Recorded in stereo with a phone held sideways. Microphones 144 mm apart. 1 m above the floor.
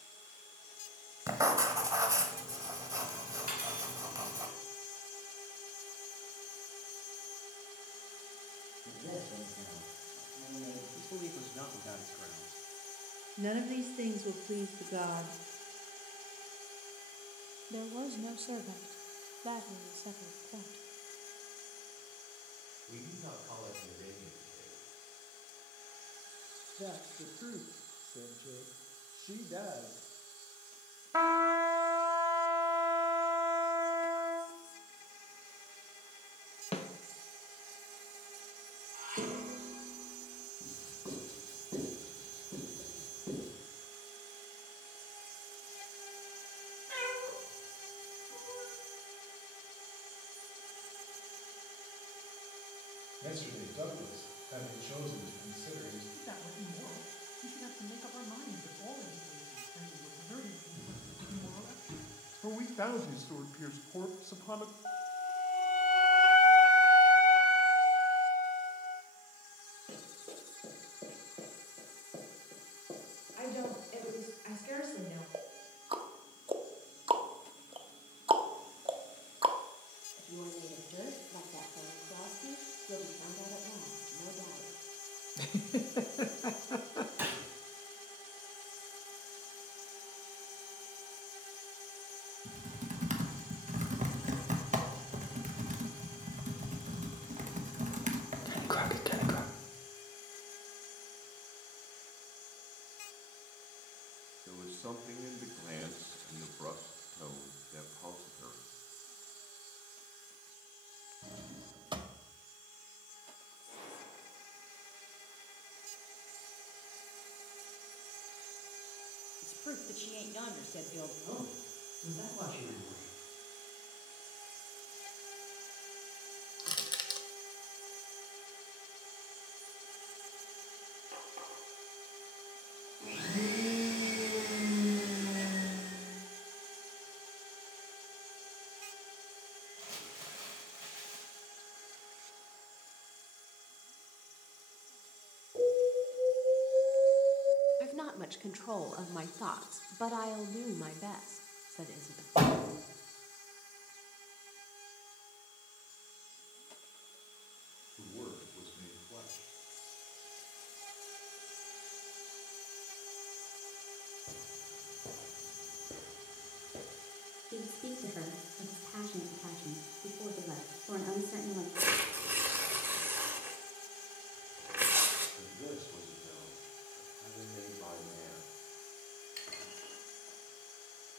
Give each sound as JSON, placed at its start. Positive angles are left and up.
{"t": 1.3, "sound": "writing", "side_deg": -25, "distance_m": 1.1}
{"t": 3.5, "sound": "cutlery clinking", "side_deg": -85, "distance_m": 1.7}
{"t": 8.8, "sound": "a man speaking", "side_deg": -65, "distance_m": 1.9}
{"t": 10.9, "sound": "a man speaking", "side_deg": 35, "distance_m": 0.7}
{"t": 13.4, "sound": "a woman speaking", "side_deg": -65, "distance_m": 0.6}
{"t": 17.7, "sound": "a woman speaking", "side_deg": -40, "distance_m": 0.5}
{"t": 22.9, "sound": "a man speaking", "side_deg": -65, "distance_m": 3.0}
{"t": 26.8, "sound": "a woman speaking", "side_deg": -25, "distance_m": 0.8}
{"t": 31.1, "sound": "a trumpet", "side_deg": -25, "distance_m": 0.9}
{"t": 36.7, "sound": "a snare drum", "side_deg": 45, "distance_m": 0.7}
{"t": 38.9, "sound": "dishes clattering", "side_deg": -65, "distance_m": 0.7}
{"t": 40.6, "sound": "writing", "side_deg": -25, "distance_m": 4.0}
{"t": 46.9, "sound": "a cat meowing", "side_deg": 15, "distance_m": 3.0}
{"t": 53.2, "sound": "a man speaking", "side_deg": -35, "distance_m": 4.5}
{"t": 56.1, "sound": "a man speaking", "side_deg": 25, "distance_m": 1.1}
{"t": 60.8, "sound": "cutlery clinking", "side_deg": -40, "distance_m": 4.5}
{"t": 62.4, "sound": "a man speaking", "side_deg": 20, "distance_m": 0.9}
{"t": 64.8, "sound": "a flute", "side_deg": 65, "distance_m": 0.6}
{"t": 69.9, "sound": "running footsteps", "side_deg": -40, "distance_m": 4.5}
{"t": 73.4, "sound": "a woman speaking", "side_deg": 75, "distance_m": 2.0}
{"t": 75.3, "sound": "ticking", "side_deg": -40, "distance_m": 0.6}
{"t": 80.2, "sound": "a woman speaking", "side_deg": 55, "distance_m": 1.1}
{"t": 85.4, "sound": "a giggle", "side_deg": 30, "distance_m": 0.5}
{"t": 87.2, "sound": "a gunshot", "side_deg": -15, "distance_m": 1.4}
{"t": 92.5, "sound": "typing on a keyboard", "side_deg": -60, "distance_m": 0.9}
{"t": 98.5, "sound": "whispering", "side_deg": 30, "distance_m": 0.8}
{"t": 104.5, "sound": "a man speaking", "side_deg": -15, "distance_m": 0.7}
{"t": 111.2, "sound": "a drawer", "side_deg": -35, "distance_m": 0.5}
{"t": 113.7, "sound": "a gunshot", "side_deg": -45, "distance_m": 3.5}
{"t": 119.4, "sound": "a man speaking", "side_deg": 50, "distance_m": 1.0}
{"t": 121.2, "sound": "a man speaking", "side_deg": -45, "distance_m": 3.5}
{"t": 126.6, "sound": "crushing", "side_deg": 30, "distance_m": 0.7}
{"t": 131.1, "sound": "a running tap", "side_deg": -75, "distance_m": 1.5}
{"t": 133.0, "sound": "a blender", "side_deg": -40, "distance_m": 3.5}
{"t": 139.8, "sound": "crumpling", "side_deg": -20, "distance_m": 3.5}
{"t": 145.6, "sound": "an alarm", "side_deg": -35, "distance_m": 4.5}
{"t": 147.8, "sound": "a woman speaking", "side_deg": -5, "distance_m": 0.6}
{"t": 152.3, "sound": "a door slam", "side_deg": -45, "distance_m": 3.5}
{"t": 158.0, "sound": "a man speaking", "side_deg": 30, "distance_m": 1.6}
{"t": 164.3, "sound": "footsteps", "side_deg": 55, "distance_m": 2.0}
{"t": 167.5, "sound": "a woman speaking", "side_deg": -10, "distance_m": 0.9}
{"t": 171.8, "sound": "tearing paper", "side_deg": -15, "distance_m": 0.9}
{"t": 175.4, "sound": "a man speaking", "side_deg": 20, "distance_m": 1.7}
{"t": 179.4, "sound": "dishes clattering", "side_deg": -70, "distance_m": 1.2}